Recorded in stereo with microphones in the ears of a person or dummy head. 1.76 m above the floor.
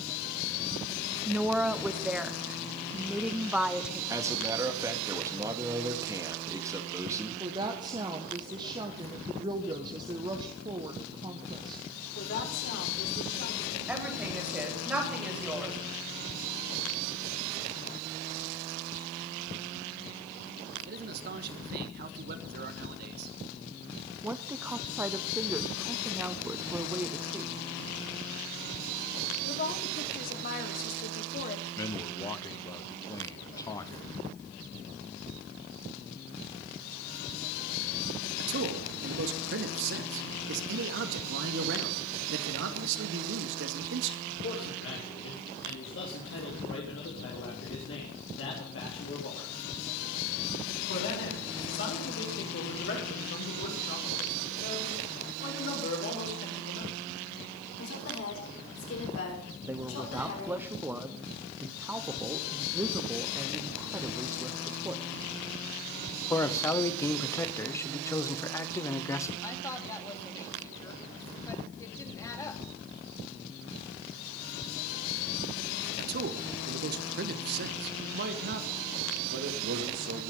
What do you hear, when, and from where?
1.2 s a woman speaking: centre (ahead or behind), 1.1 m
4.1 s a man speaking: 15° right (ahead or behind), 2 m
7.4 s a woman speaking: 20° right (ahead or behind), 1.5 m
12.2 s a woman speaking: 65° left (ahead or behind), 4 m
13.9 s a woman speaking: 5° right (ahead or behind), 5 m
20.9 s a man speaking: 50° right (ahead or behind), 1.2 m
24.2 s a woman speaking: 10° right (ahead or behind), 0.6 m
29.4 s a woman speaking: 55° left (ahead or behind), 1.6 m
31.8 s a man speaking: 20° left (ahead or behind), 0.9 m
38.4 s a man speaking: 60° right (ahead or behind), 1.9 m
44.3 s a man speaking: 80° left, 3.5 m
50.9 s a man speaking: 75° left (ahead or behind), 7 m
57.8 s a woman speaking: 85° left, 6 m
59.7 s a man speaking: 10° right (ahead or behind), 1.0 m
66.3 s a man speaking: 15° left (ahead or behind), 0.9 m
69.4 s a woman speaking: 25° left (ahead or behind), 2.5 m
76.0 s a man speaking: 55° right (ahead or behind), 1.1 m
78.0 s a man speaking: 60° right (ahead or behind), 2.5 m